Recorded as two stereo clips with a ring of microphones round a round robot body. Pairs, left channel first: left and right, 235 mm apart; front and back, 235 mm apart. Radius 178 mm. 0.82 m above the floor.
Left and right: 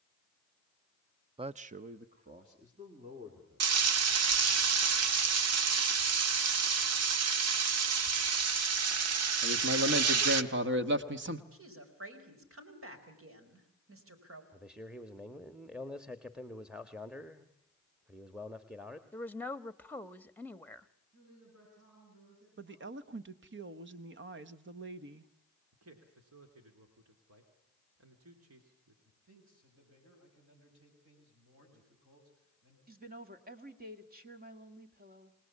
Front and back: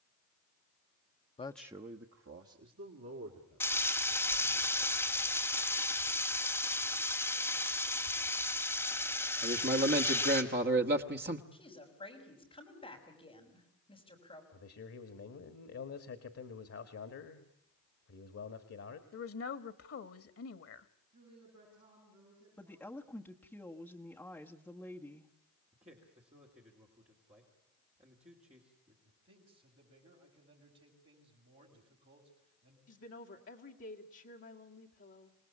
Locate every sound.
1.4 s a man speaking: 35° right, 0.6 m; by 4.6 s 160° right, 4 m
3.6 s frying: 85° right, 1.1 m
9.4 s a man speaking: 130° right, 1.3 m
11.5 s a woman speaking: 70° right, 5 m
14.5 s a man speaking: 5° right, 1.5 m
19.1 s a woman speaking: 5° left, 1.3 m
21.1 s a woman speaking: 130° right, 8.5 m
22.6 s a woman speaking: 80° right, 1.2 m
25.7 s a man speaking: 110° right, 2.5 m
29.1 s a man speaking: 130° right, 6.5 m
32.9 s a woman speaking: 40° right, 2.5 m